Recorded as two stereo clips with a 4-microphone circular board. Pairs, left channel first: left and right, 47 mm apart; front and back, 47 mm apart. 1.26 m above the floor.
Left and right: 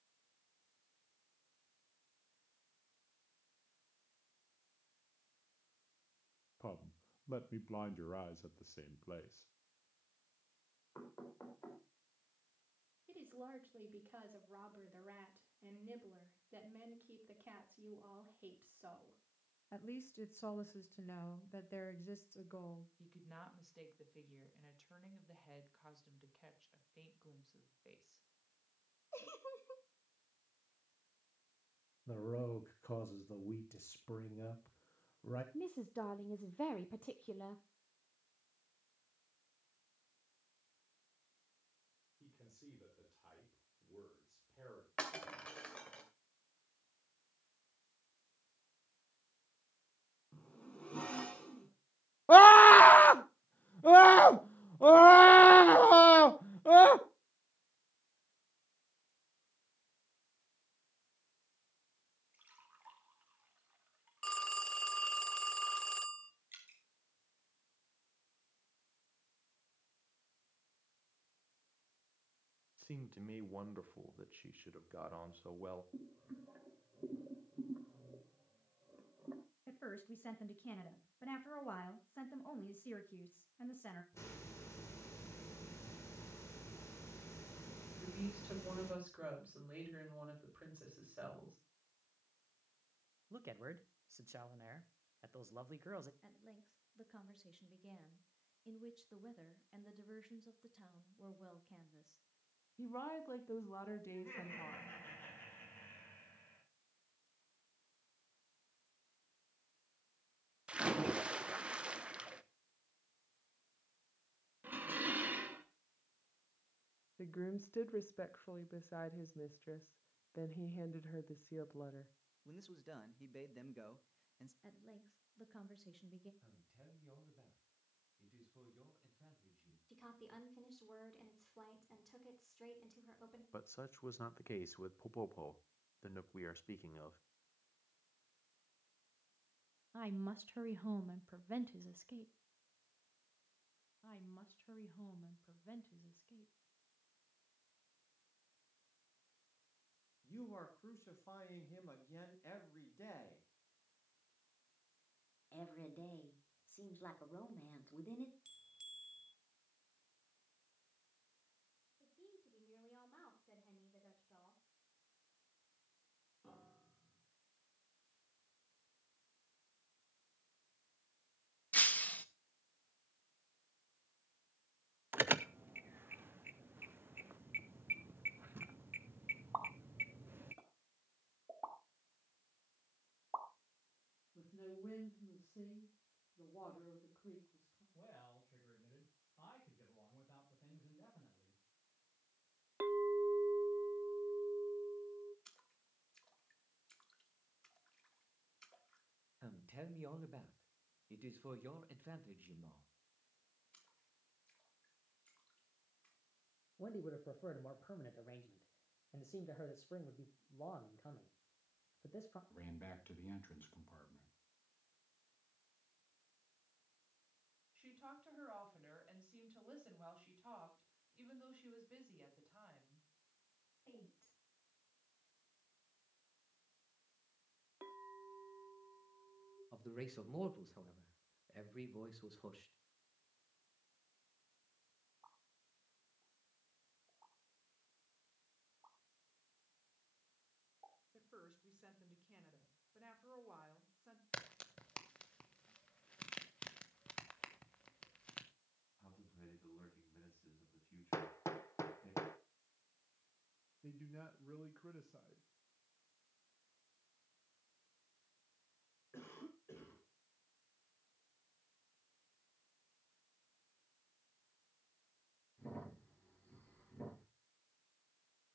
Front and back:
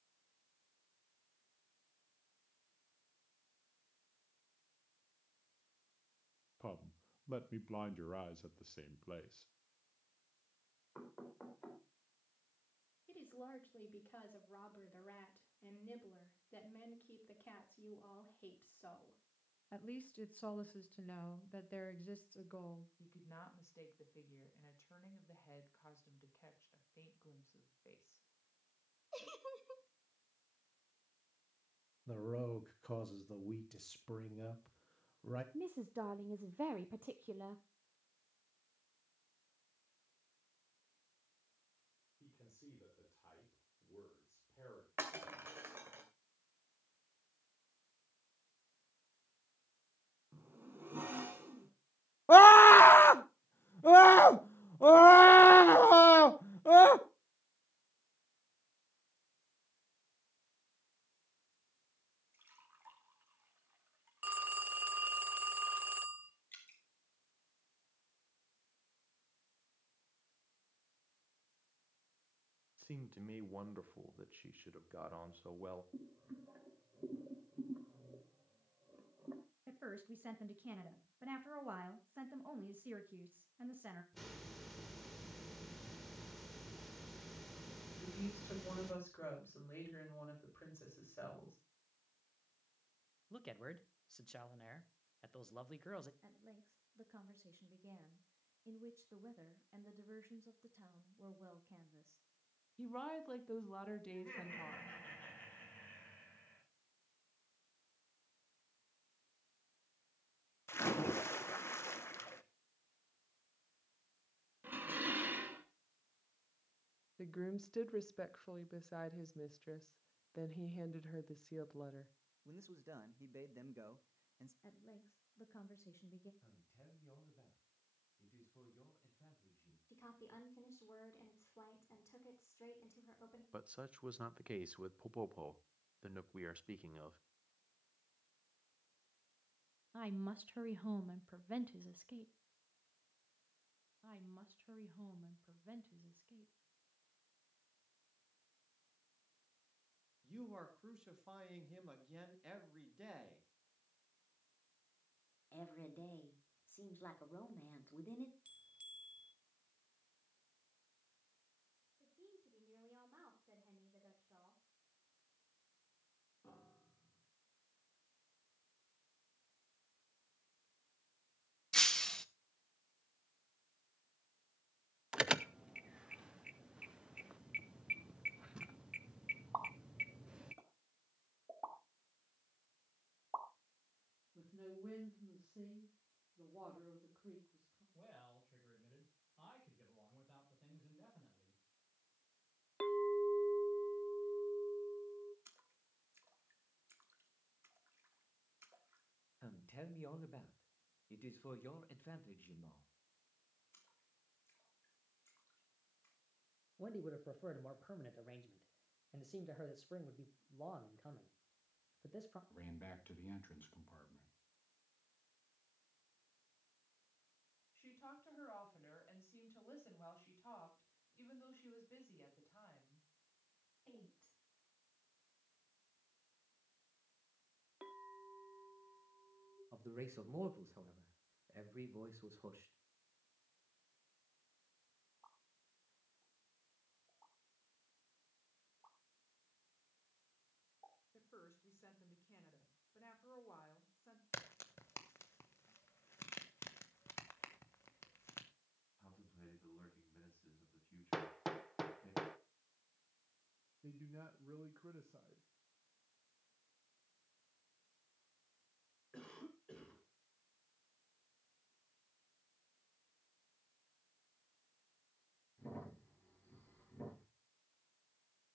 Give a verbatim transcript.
Come, let me blind your eyes at the same place. It is largely because of Robber the Rat and Nibbler that men keep the cats you all hate so. At least it solaces to know that there exists a goal. He could not mistake the figure, and a turning of the head caused him to catch a faint glimpse of the face. The rogue causes the wheat to spring up, right? Missus Darling is very particular. He can see that the type, words, paragraphs. Ah! Ah! Ah! Ah! Seemed to me wonderful that she should have got on so well. At first, we sent them to Canada, but after a while, sent them only to Syracuse and the center. The beast took one of us grubs and laid her in one of the princess's cells. Look, Edward, said Challoner, at those lovely girls. At length, the conversation began, in which the weather and the diversions of the town were well canvassed. He writhed like those latter-day centaurs. The groom stood respectfully beside his mistress. Then he handed her the sealed letter. When this was done, he bade them go, and at length the conversation began. Come, tell me all about it. It is for your advantage. She caught the unfinished word in its flight and took it straight into her open. But such was not the case with Popopo, the Nook we are speaking of. I must hurry home and prevent his escape. I must hurry home and prevent his escape. You are crucifying him again every day. Every day seems like a romance within it. They seem to be nearly all mouth, said Henny the Dutch doll. With no wind from the sea, the water of the creek was calm. Well, Trigger admitted, I could get along without the things indefinitely. Come, tell me all about it. It is for your advantage, Jamal. Wendy would have preferred a more permanent arrangement, and it seemed to her that spring would be long in coming. But this pro- ran back to the entrance compartment. She talked to her oftener and seemed to listen while she talked, even though she was busy at the time. Eight. Of the race of mortals, however, every voice was hushed. At first, we sent them to Canada, but after a while, sent... Contemplating the lurking menaces of the future. They, they do not really criticize.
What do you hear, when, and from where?
6.6 s a man speaking: 75° left, 0.6 m
10.9 s knocking: 65° left, 4.5 m
13.1 s a woman speaking: 45° right, 3.5 m
19.7 s a woman speaking: 60° left, 1.3 m
23.0 s a woman speaking: straight ahead, 2 m
29.1 s a giggle: 95° left, 1.0 m
32.1 s a man speaking: 80° left, 0.9 m
35.5 s a woman speaking: 145° left, 0.6 m
42.2 s a man speaking: 5° right, 5 m
45.0 s breaking glass: 155° left, 2.5 m
50.3 s a zipper: 150° left, 2.5 m
52.3 s a scream: 40° left, 0.7 m
62.3 s a splash: 140° right, 2.5 m
64.2 s a phone ringing: 155° left, 0.5 m
66.5 s dripping: 45° right, 3 m
72.8 s a man speaking: 135° right, 1.1 m
75.9 s boiling: 140° right, 2 m
79.7 s a woman speaking: 135° left, 2.0 m
84.1 s a hiss: 90° left, 3 m
87.9 s a woman speaking: 30° right, 6 m
93.3 s a man speaking: 75° right, 1.0 m
96.2 s a woman speaking: 170° right, 1.7 m
102.8 s a woman speaking: 70° left, 1.6 m
104.1 s laughter: 55° left, 9 m
110.7 s a splash: 20° right, 0.7 m
114.6 s dishes clattering: 135° right, 1.4 m
117.2 s a woman speaking: 75° left, 0.7 m
122.5 s a man speaking: 175° right, 0.9 m
124.6 s a woman speaking: straight ahead, 1.1 m
126.4 s a man speaking: 15° right, 6 m
129.9 s a woman speaking: 5° left, 3.5 m
133.5 s a man speaking: 120° left, 0.7 m
139.9 s a woman speaking: 125° right, 1.1 m
144.0 s a woman speaking: 135° left, 1.7 m
150.2 s a man speaking: 105° left, 2 m
155.5 s a woman speaking: 45° left, 2.5 m
158.4 s a bell: 145° right, 1.2 m
162.0 s a woman speaking: 145° left, 3.5 m
166.4 s a piano: 15° left, 7.5 m
171.7 s breaking glass: 70° left, 0.6 m
175.1 s an alarm: 115° right, 0.5 m
179.5 s a pop: 140° right, 1.8 m
184.3 s a man speaking: 120° left, 3 m
187.9 s a man speaking: 85° left, 6.5 m
192.8 s a clink: 60° right, 0.6 m
195.4 s a splash: 165° left, 1.4 m
199.4 s a man speaking: 40° right, 1.6 m
203.7 s a splash: 30° left, 3.5 m
206.8 s a man speaking: 90° left, 1.1 m
212.5 s a man speaking: 45° left, 2 m
217.8 s a woman speaking: 25° right, 5.5 m
223.8 s a woman speaking: 60° left, 7.5 m
227.8 s a clink: 120° right, 1.4 m
229.7 s a man speaking: straight behind, 1.6 m
235.2 s a pop: 45° right, 5 m
241.1 s a woman speaking: 20° right, 3.5 m
244.3 s a crack: 25° left, 1.0 m
249.0 s a man speaking: 50° left, 9 m
251.1 s hammering: 85° left, 0.8 m
253.8 s a man speaking: 170° right, 1.3 m
259.1 s a cough: 70° left, 6 m
265.6 s a crack: 40° left, 9 m